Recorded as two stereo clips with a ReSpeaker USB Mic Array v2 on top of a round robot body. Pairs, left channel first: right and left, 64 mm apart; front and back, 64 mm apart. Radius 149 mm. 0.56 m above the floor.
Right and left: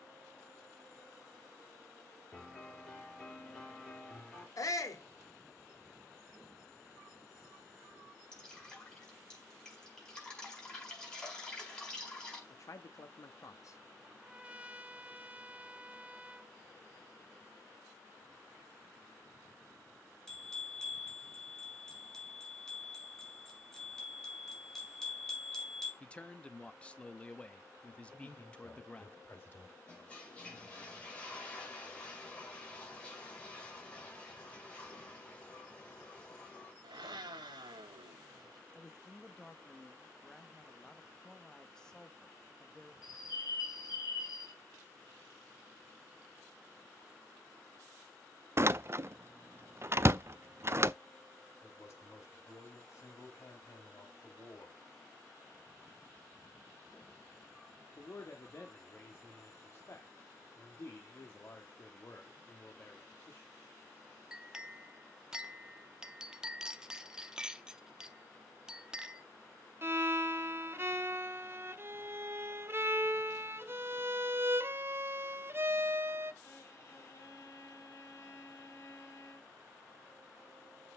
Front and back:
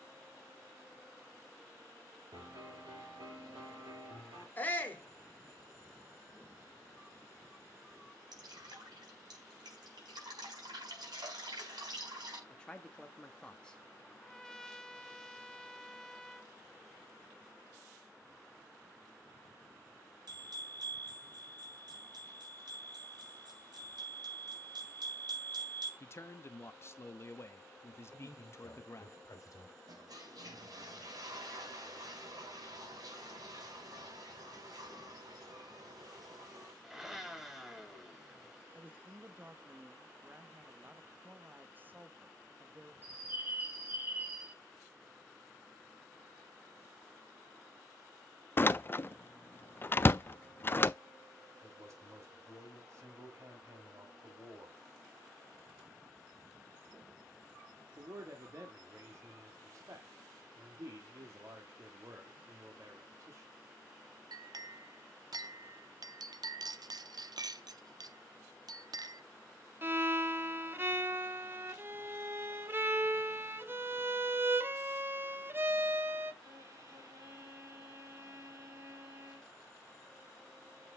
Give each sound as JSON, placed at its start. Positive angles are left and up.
{"t": 2.3, "sound": "a piano", "azimuth_deg": -170, "distance_m": 5.5}
{"t": 4.6, "sound": "a shout", "azimuth_deg": -65, "distance_m": 2.0}
{"t": 8.3, "sound": "dripping", "azimuth_deg": -170, "distance_m": 5.0}
{"t": 12.5, "sound": "a man speaking", "azimuth_deg": -75, "distance_m": 1.0}
{"t": 14.0, "sound": "a trumpet", "azimuth_deg": 70, "distance_m": 1.0}
{"t": 20.3, "sound": "a bell", "azimuth_deg": -175, "distance_m": 3.0}
{"t": 26.0, "sound": "a man speaking", "azimuth_deg": -25, "distance_m": 1.2}
{"t": 28.1, "sound": "a man speaking", "azimuth_deg": -35, "distance_m": 2.5}
{"t": 29.9, "sound": "a toilet flushing", "azimuth_deg": -160, "distance_m": 3.5}
{"t": 36.8, "sound": "a blender", "azimuth_deg": 95, "distance_m": 0.6}
{"t": 38.8, "sound": "a woman speaking", "azimuth_deg": -160, "distance_m": 1.0}
{"t": 43.0, "sound": "a bird", "azimuth_deg": -120, "distance_m": 2.5}
{"t": 48.6, "sound": "a door slam", "azimuth_deg": 50, "distance_m": 0.5}
{"t": 51.6, "sound": "a man speaking", "azimuth_deg": -140, "distance_m": 5.5}
{"t": 58.0, "sound": "a man speaking", "azimuth_deg": -140, "distance_m": 1.5}
{"t": 64.3, "sound": "a clink", "azimuth_deg": 170, "distance_m": 0.7}
{"t": 69.8, "sound": "a violin", "azimuth_deg": 130, "distance_m": 1.0}
{"t": 76.4, "sound": "a violin", "azimuth_deg": -145, "distance_m": 5.5}